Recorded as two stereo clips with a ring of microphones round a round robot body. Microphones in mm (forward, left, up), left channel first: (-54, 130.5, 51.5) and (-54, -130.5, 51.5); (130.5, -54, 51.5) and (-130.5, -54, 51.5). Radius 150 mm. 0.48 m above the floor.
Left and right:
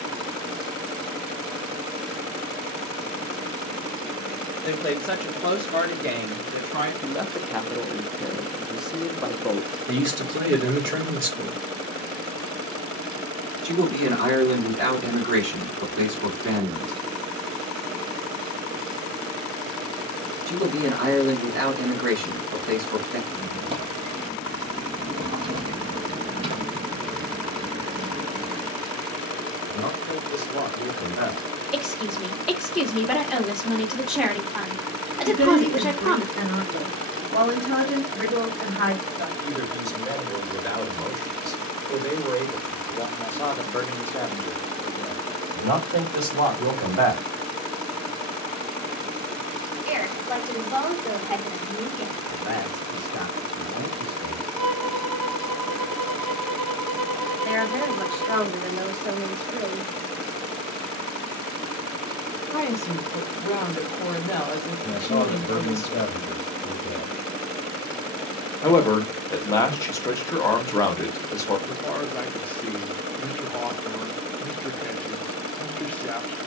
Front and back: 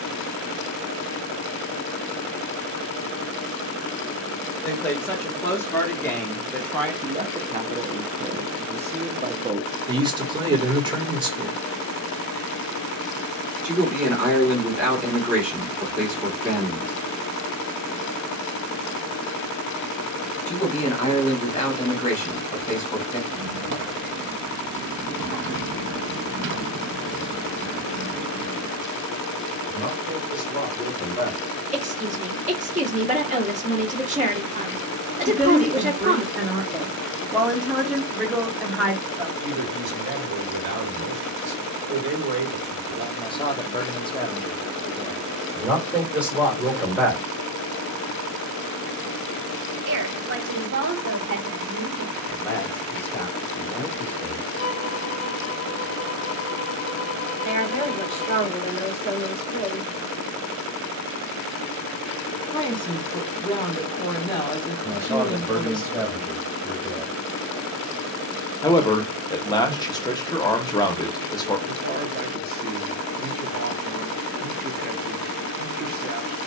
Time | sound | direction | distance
4.6 | a woman speaking | 70° left | 1.0 m
7.0 | a man speaking | 175° right | 0.7 m
9.9 | a man speaking | 110° right | 1.4 m
13.6 | a man speaking | 100° right | 1.9 m
20.5 | a man speaking | 55° right | 2.5 m
23.3 | a squeak | 155° right | 0.6 m
29.7 | a man speaking | 55° right | 3 m
31.7 | a woman speaking | 175° right | 1.3 m
35.3 | a woman speaking | 95° right | 1.2 m
39.4 | a man speaking | 160° right | 1.8 m
43.2 | a man speaking | 25° left | 0.7 m
45.5 | a man speaking | 95° right | 2.5 m
49.9 | a woman speaking | 170° right | 1.2 m
52.3 | a man speaking | 80° right | 2.5 m
54.6 | a violin | 60° right | 2 m
57.4 | a woman speaking | 60° right | 2 m
62.5 | a woman speaking | 35° left | 1.1 m
64.8 | a man speaking | 110° left | 1.3 m
68.6 | a man speaking | 40° left | 0.8 m
71.7 | a man speaking | 170° left | 0.9 m